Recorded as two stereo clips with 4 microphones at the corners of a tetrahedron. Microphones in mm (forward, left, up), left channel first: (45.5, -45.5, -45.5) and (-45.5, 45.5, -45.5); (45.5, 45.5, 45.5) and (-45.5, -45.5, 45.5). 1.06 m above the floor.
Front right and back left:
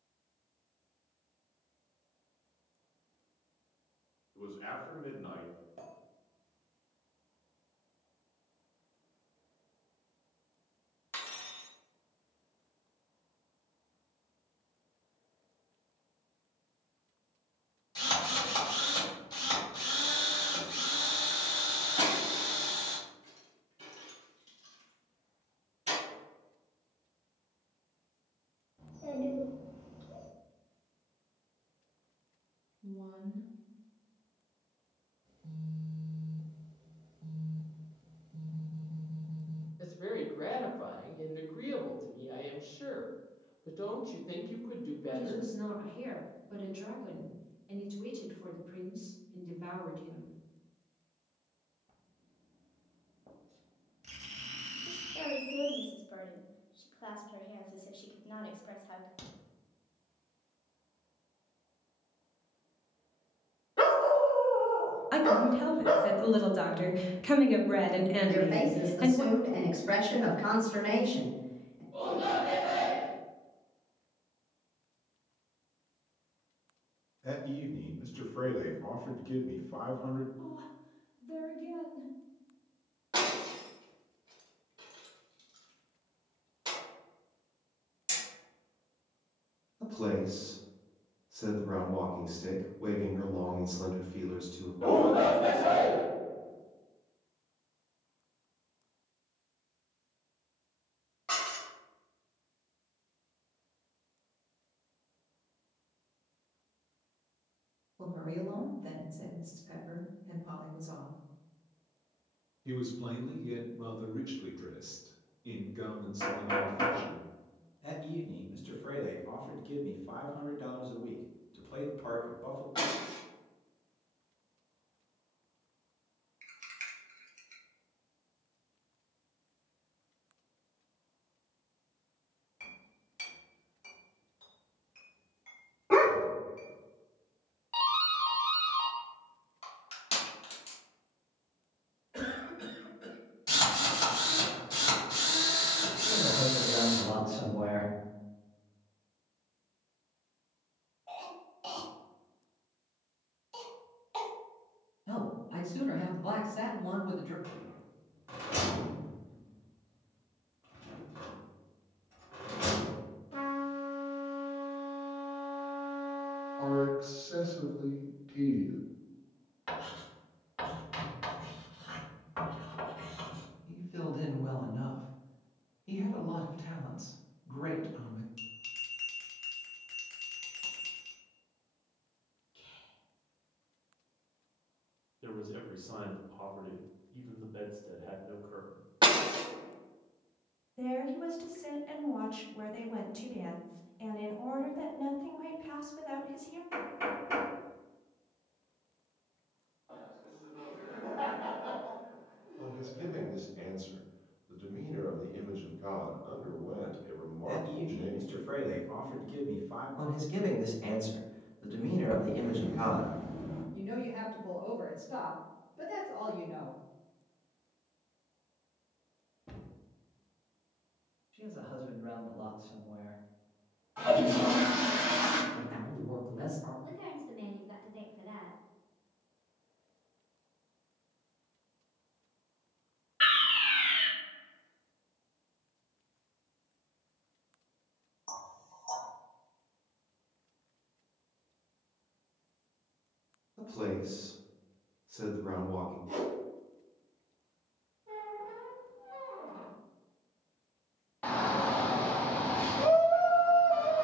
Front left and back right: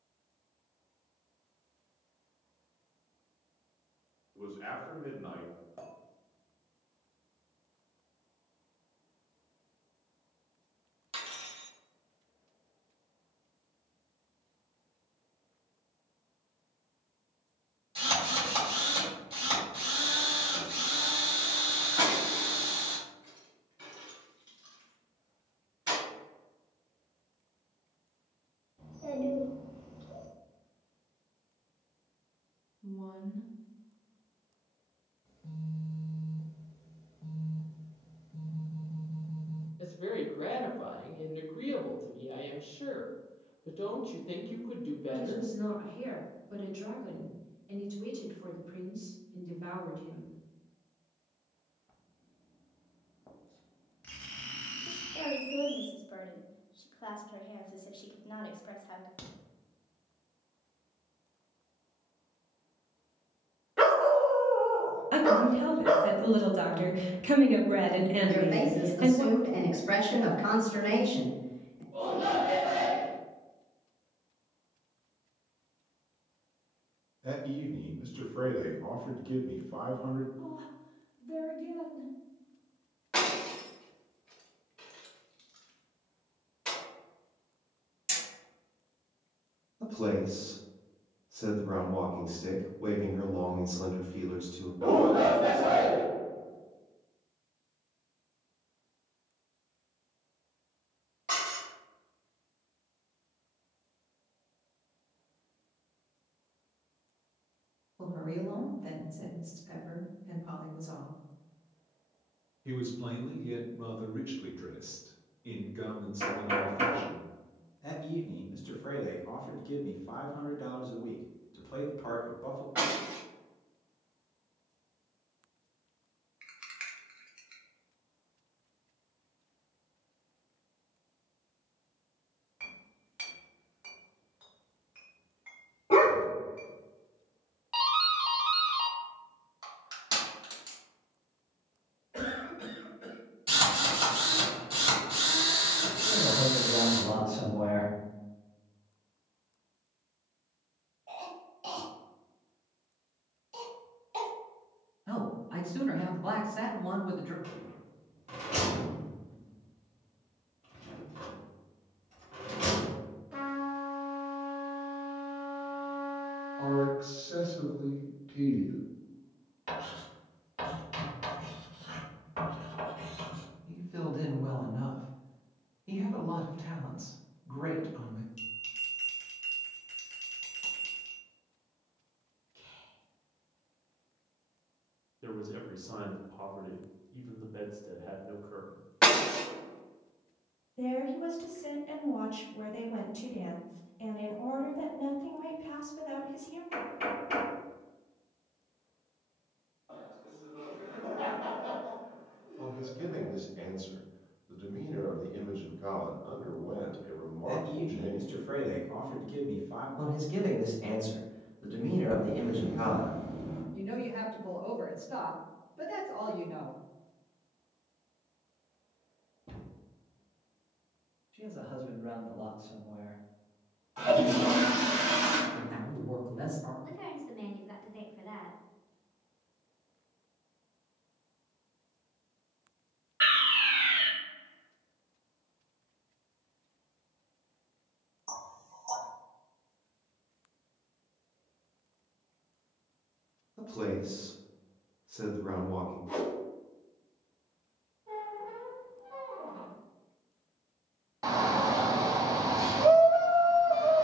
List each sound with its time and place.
4.3 s a man speaking: 75° right, 1.1 m
5.8 s a clink: 160° left, 0.7 m
11.1 s cutlery clinking: 115° right, 0.6 m
17.9 s a drill: 100° right, 1.2 m
22.0 s breaking glass: 165° left, 1.5 m
28.8 s a child speaking: 150° right, 1.6 m
32.8 s a woman speaking: 120° left, 0.9 m
35.2 s a phone buzzing: 105° left, 0.6 m
39.8 s a woman speaking: 15° left, 0.7 m
45.0 s a woman speaking: 145° right, 1.8 m
51.9 s writing: 120° left, 0.6 m
54.9 s a woman speaking: 5° right, 0.5 m
59.2 s a crack: 30° right, 0.5 m
63.8 s a dog barking: 50° right, 0.7 m
65.1 s a woman speaking: 130° right, 0.6 m
68.2 s a woman speaking: 145° right, 1.7 m
71.9 s a shout: 135° right, 1.7 m
77.2 s a man speaking: 100° right, 0.8 m
80.4 s a woman speaking: 30° right, 0.7 m
83.1 s breaking glass: 120° left, 0.6 m
88.1 s hammering: 170° right, 1.5 m
89.8 s a man speaking: 140° right, 1.3 m
94.8 s a shout: 85° right, 0.6 m
101.3 s dishes clattering: 130° right, 1.5 m
108.0 s a woman speaking: 170° left, 1.2 m
112.7 s a man speaking: 165° left, 0.9 m
116.2 s knocking: 105° right, 1.2 m
117.8 s a man speaking: 15° right, 0.8 m
122.8 s breaking glass: 65° right, 1.0 m
126.4 s a rattle: 145° left, 0.6 m
132.6 s a clink: 55° right, 0.9 m
135.9 s a dog barking: 40° left, 0.7 m
137.7 s a doorbell: 60° right, 0.5 m
139.6 s crushing: 80° right, 1.0 m
142.1 s a cough: 135° right, 1.8 m
143.5 s a drill: 100° right, 1.3 m
146.0 s a man speaking: 135° right, 1.7 m
151.1 s a cough: 130° right, 1.6 m
155.1 s a man speaking: 55° right, 1.4 m
157.4 s a rattle: 155° right, 1.0 m
163.3 s a trumpet: 55° right, 0.7 m
166.6 s a man speaking: 140° right, 1.9 m
169.7 s writing: 140° right, 1.9 m
173.7 s a woman speaking: 65° right, 1.2 m
178.4 s a bell: 45° left, 0.8 m
182.6 s whispering: 70° right, 0.7 m
185.2 s a man speaking: 170° left, 0.6 m
189.0 s breaking glass: 120° left, 0.6 m
190.8 s a woman speaking: 35° left, 0.8 m
196.7 s knocking: 160° right, 1.3 m
199.9 s laughter: 150° right, 1.8 m
202.6 s a man speaking: 165° left, 1.5 m
207.4 s a man speaking: 140° right, 1.8 m
210.0 s a man speaking: 130° right, 1.6 m
212.1 s writing: 120° right, 1.3 m
213.7 s a woman speaking: 170° right, 1.0 m
219.5 s a cupboard door: 135° right, 0.5 m
221.3 s a man speaking: straight behind, 1.5 m
224.0 s a toilet flushing: 150° right, 1.7 m
225.5 s a man speaking: 160° right, 1.3 m
226.8 s a woman speaking: 130° left, 0.9 m
233.2 s a fire alarm: 115° right, 1.1 m
238.3 s knocking: 95° right, 0.5 m
243.6 s a man speaking: 165° left, 0.7 m
246.1 s a whoosh: 125° left, 0.6 m
248.1 s a squeak: 175° left, 0.9 m
251.2 s a shout: 105° right, 0.5 m